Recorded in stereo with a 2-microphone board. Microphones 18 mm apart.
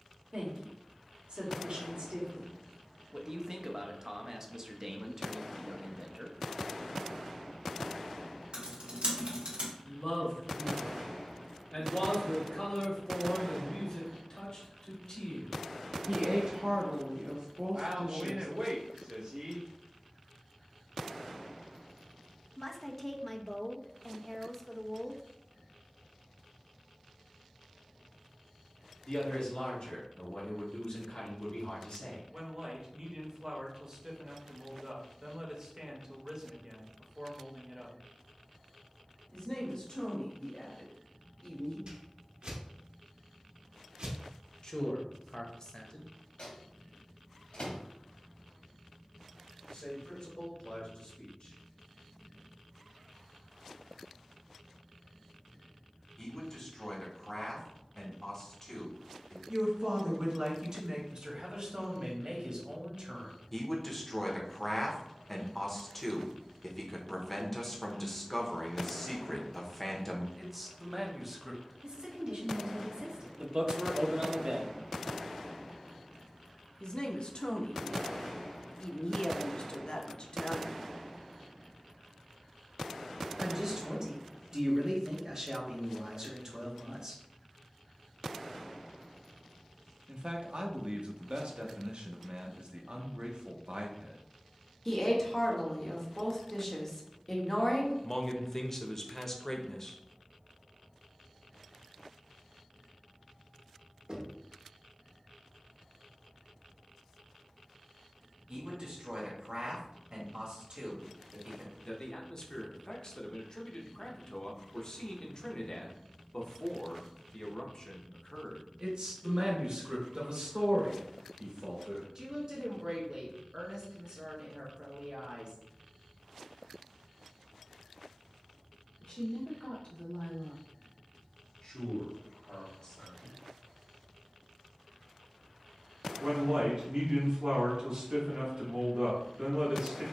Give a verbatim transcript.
Thank you, said the fisherman stiffly. What do you think about it, Tom? Asked Mister Damon, turning to the young inventor. Loved people, and was with color, form, and music touched to tears. He ate heartily of both I'll dishes. Win and wait, says he. Must I take my bow and arrows for the wolf? The other is larger, but what it would lose in cutting would be hard to say. When light, knead in flour till stiff enough to mold up, then let it stand till risen again, before molding it up. His name is Tony, he added. Even he. Sure, Carp assented. Same principle applies to speech. He would destroy the craft and us too. Your father would like you to make. Mister Heatherstone may make his own turn. He would destroy the craft and us too, if he could prevent us from discovering the secret of Phantom. It's the manuscript. This is a condition that didn't exist. The books were open on the bed. His name is Tony. Even he had understood that much Italian. I'm just twenty. Do you really think I shall be any wiser in twelve months? In fact, I believe that the best definition of man is the ungrateful biped. He ate heartily of both dishes, ignoring... Mongan thinks of his past greatness. He would destroy the craft and us too. That the atmospheric effects that have been attributed to Krakatoa were seen in Trinidad before the eruption occurred. It's the manuscript of a story, he faltered. She looked at him bravely, earnest concern in her friendly eyes. She never got to the lilac. Sure, Carl assented. When light, knead in flour till stiff enough to mold up, then let it stick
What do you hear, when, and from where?
0.3 s a woman speaking: 75° right (ahead or behind), 1.5 m
3.1 s a man speaking: 25° right (ahead or behind), 0.6 m
8.5 s typing on a keyboard: 80° right, 1.1 m
9.8 s a man speaking: 35° left (ahead or behind), 1.6 m
16.1 s a woman speaking: 65° right (ahead or behind), 0.7 m
17.7 s a man speaking: 55° right (ahead or behind), 0.7 m
22.6 s a woman speaking: 10° left (ahead or behind), 0.6 m
29.1 s a man speaking: 65° left (ahead or behind), 1.8 m
32.3 s a man speaking: 35° right (ahead or behind), 1.0 m
39.3 s a woman speaking: 55° left (ahead or behind), 1.9 m
41.9 s a whoosh: 60° right (ahead or behind), 0.9 m
44.6 s a man speaking: 45° left (ahead or behind), 0.8 m
46.4 s a microwave: 75° left (ahead or behind), 1.3 m
49.7 s a man speaking: 55° left (ahead or behind), 1.6 m
56.2 s a man speaking: 25° left (ahead or behind), 1.5 m
59.5 s a woman speaking: 35° right (ahead or behind), 1.7 m
61.1 s a man speaking: 45° right (ahead or behind), 1.3 m
63.5 s a man speaking: 15° left (ahead or behind), 0.7 m
70.4 s a man speaking: 5° right (ahead or behind), 0.8 m
71.8 s a woman speaking: 65° right (ahead or behind), 1.8 m
73.4 s a man speaking: 50° right (ahead or behind), 0.6 m
76.8 s a woman speaking: 55° left (ahead or behind), 0.6 m
83.4 s a man speaking: 30° right (ahead or behind), 0.7 m
90.1 s a man speaking: 70° right (ahead or behind), 0.7 m
94.8 s a woman speaking: 20° left (ahead or behind), 1.1 m
98.0 s a man speaking: 25° left (ahead or behind), 0.6 m
104.1 s knocking: 40° right (ahead or behind), 0.7 m
108.5 s a man speaking: 55° right (ahead or behind), 1.5 m
111.8 s a man speaking: 40° left (ahead or behind), 0.7 m
118.8 s a man speaking: 70° right (ahead or behind), 1.9 m
122.2 s a woman speaking: 40° right (ahead or behind), 1.7 m
129.0 s a woman speaking: 50° left (ahead or behind), 1.8 m
131.6 s a man speaking: 40° left (ahead or behind), 1.9 m
136.2 s a man speaking: 55° right (ahead or behind), 1.0 m